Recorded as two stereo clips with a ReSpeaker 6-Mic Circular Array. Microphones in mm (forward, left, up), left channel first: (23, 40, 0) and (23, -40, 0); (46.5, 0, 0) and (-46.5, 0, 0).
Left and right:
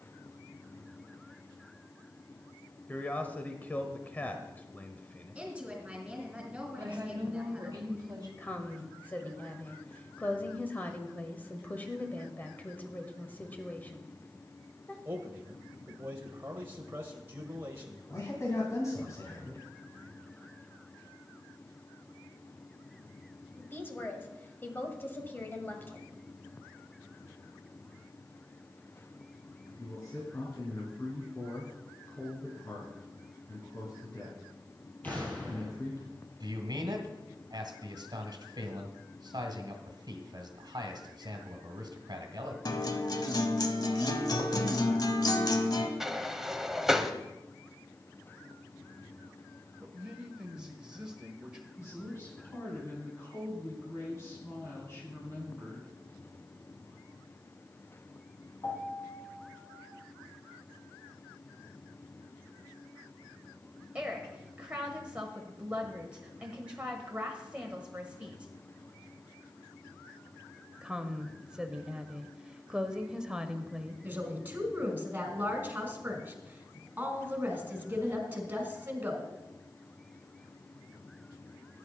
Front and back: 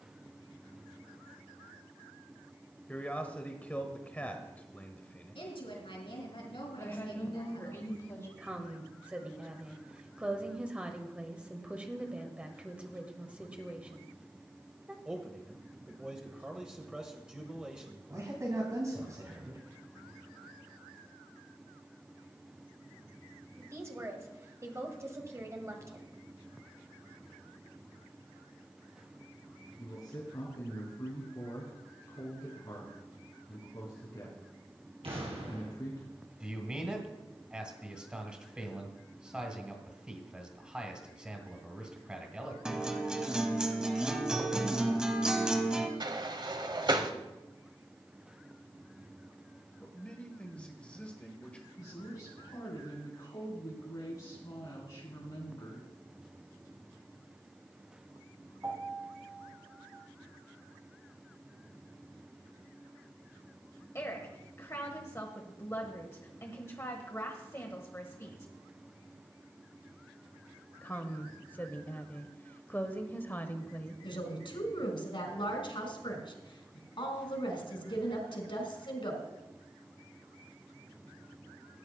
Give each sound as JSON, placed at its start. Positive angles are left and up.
{"t": 2.9, "sound": "a man speaking", "azimuth_deg": 55, "distance_m": 1.0}
{"t": 5.3, "sound": "a woman speaking", "azimuth_deg": -15, "distance_m": 4.0}
{"t": 6.8, "sound": "a woman speaking", "azimuth_deg": -40, "distance_m": 1.5}
{"t": 8.4, "sound": "a woman speaking", "azimuth_deg": 120, "distance_m": 1.2}
{"t": 15.1, "sound": "a man speaking", "azimuth_deg": -110, "distance_m": 1.0}
{"t": 18.1, "sound": "a man speaking", "azimuth_deg": 130, "distance_m": 2.0}
{"t": 23.6, "sound": "a woman speaking", "azimuth_deg": 140, "distance_m": 1.6}
{"t": 29.8, "sound": "a man speaking", "azimuth_deg": 45, "distance_m": 3.0}
{"t": 35.0, "sound": "an explosion", "azimuth_deg": 160, "distance_m": 3.5}
{"t": 36.4, "sound": "a man speaking", "azimuth_deg": -105, "distance_m": 1.6}
{"t": 42.6, "sound": "a guitar", "azimuth_deg": 100, "distance_m": 1.2}
{"t": 46.0, "sound": "a sliding door", "azimuth_deg": -175, "distance_m": 0.8}
{"t": 49.8, "sound": "a man speaking", "azimuth_deg": -40, "distance_m": 1.4}
{"t": 51.8, "sound": "a woman speaking", "azimuth_deg": 40, "distance_m": 3.0}
{"t": 58.6, "sound": "a piano", "azimuth_deg": 125, "distance_m": 2.0}
{"t": 64.0, "sound": "a woman speaking", "azimuth_deg": -25, "distance_m": 1.2}
{"t": 70.8, "sound": "a woman speaking", "azimuth_deg": -25, "distance_m": 0.9}
{"t": 74.0, "sound": "a woman speaking", "azimuth_deg": -25, "distance_m": 2.5}